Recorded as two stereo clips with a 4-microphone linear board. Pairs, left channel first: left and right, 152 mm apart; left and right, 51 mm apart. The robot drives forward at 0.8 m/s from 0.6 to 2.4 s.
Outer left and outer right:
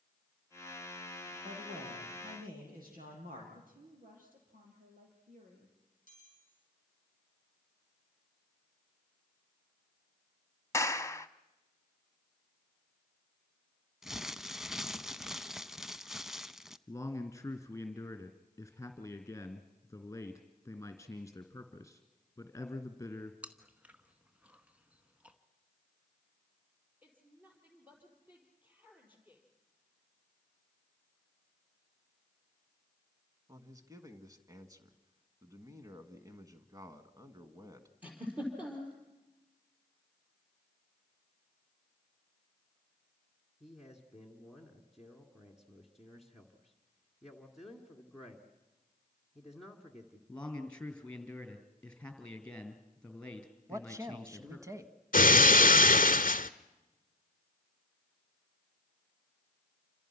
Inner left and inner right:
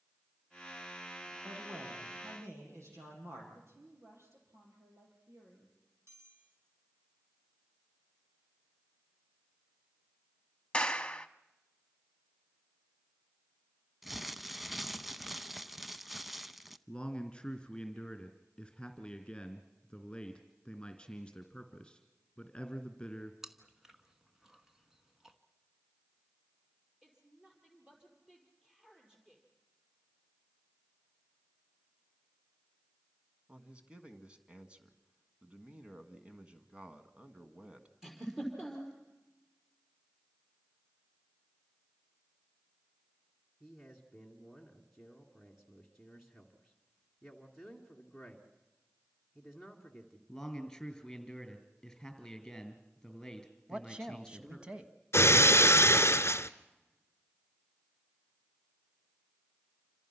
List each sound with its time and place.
1.4 s a man speaking: 75° right (ahead or behind), 8.5 m; by 3.5 s 80° right, 8.5 m
3.5 s a woman speaking: 75° right (ahead or behind), 6 m
6.1 s a chime: 75° right (ahead or behind), 9 m
10.7 s a clap: 20° left (ahead or behind), 0.8 m
14.0 s crumpling: 5° right (ahead or behind), 0.6 m
16.9 s a man speaking: 20° left (ahead or behind), 2 m
23.4 s chewing: 10° right (ahead or behind), 1.2 m
27.0 s a woman speaking: 15° right (ahead or behind), 5.5 m
33.5 s a man speaking: 25° right (ahead or behind), 1.7 m
38.0 s a giggle: 10° right (ahead or behind), 5 m
43.6 s a man speaking: centre (ahead or behind), 2 m
50.3 s a man speaking: 10° left (ahead or behind), 3 m
53.7 s a man speaking: 20° right (ahead or behind), 1.3 m
55.1 s breaking glass: 70° left (ahead or behind), 0.7 m